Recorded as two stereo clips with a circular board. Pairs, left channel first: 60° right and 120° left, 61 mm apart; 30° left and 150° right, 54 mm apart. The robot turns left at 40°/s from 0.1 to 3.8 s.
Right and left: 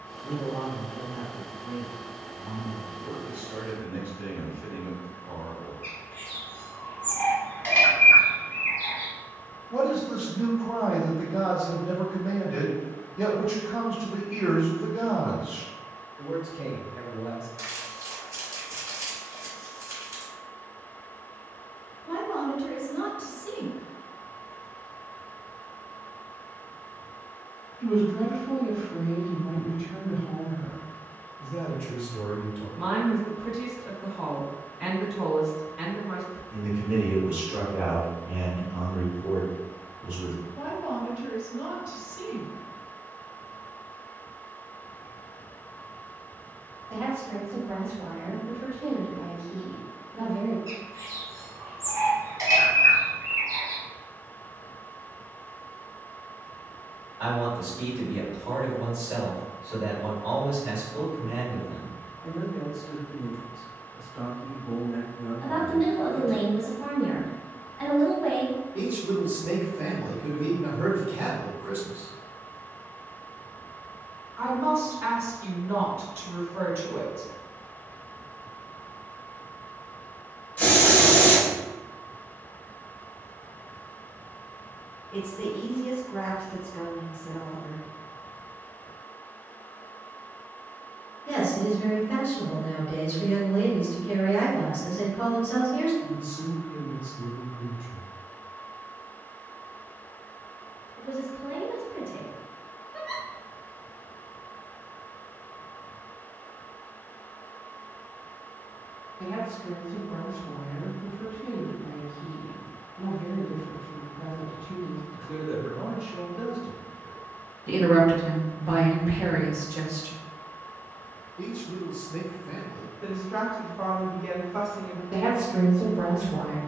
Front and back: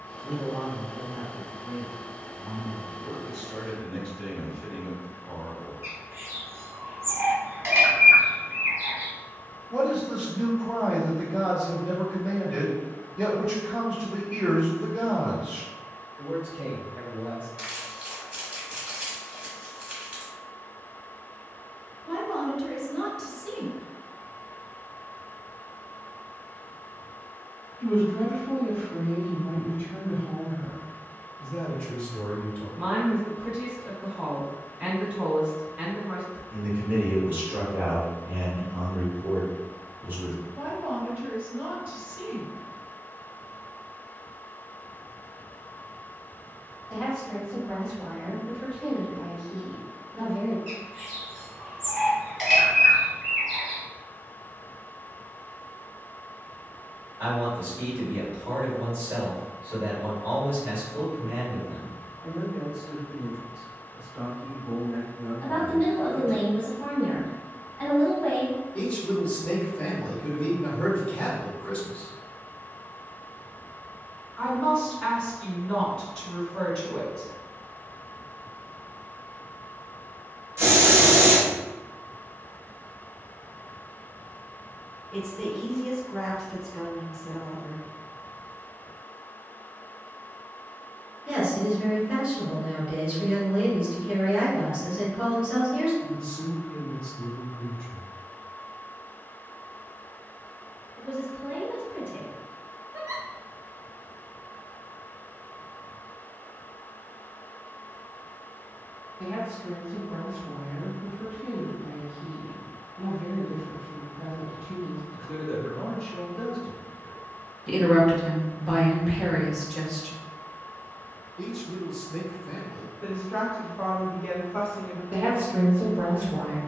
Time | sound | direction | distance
0.2 | a man speaking | 120° right | 0.9 m
3.0 | a man speaking | 145° left | 1.0 m
5.8 | a bird | 120° right | 0.7 m
9.7 | a man speaking | straight behind | 1.3 m
16.2 | a man speaking | 175° right | 1.3 m
17.6 | crumpling | 145° left | 1.4 m
22.1 | a woman speaking | 50° right | 0.8 m
27.8 | a woman speaking | straight ahead | 1.0 m
31.4 | a man speaking | 25° right | 0.8 m
32.8 | a woman speaking | 155° right | 0.8 m
36.5 | a man speaking | 170° left | 1.8 m
40.5 | a woman speaking | straight behind | 1.9 m
46.9 | a woman speaking | 130° left | 1.8 m
50.7 | a bird | 125° left | 1.3 m
57.2 | a man speaking | 175° right | 1.7 m
62.2 | a man speaking | 140° right | 1.1 m
65.4 | a woman speaking | 25° left | 1.3 m
68.7 | a man speaking | 85° left | 0.9 m
74.4 | a woman speaking | 120° left | 1.8 m
80.6 | a hiss | 125° right | 0.6 m
85.1 | a woman speaking | 55° right | 0.7 m
91.3 | a woman speaking | 85° right | 1.7 m
96.0 | a man speaking | 90° left | 1.6 m
101.0 | a woman speaking | 165° left | 1.2 m
102.9 | a giggle | 145° right | 0.6 m
109.2 | a woman speaking | 115° right | 1.5 m
115.1 | a man speaking | 75° left | 0.8 m
117.7 | a woman speaking | 125° left | 1.1 m
121.4 | a man speaking | 45° right | 0.7 m
123.0 | a woman speaking | 40° left | 1.1 m
125.1 | a woman speaking | 175° right | 1.1 m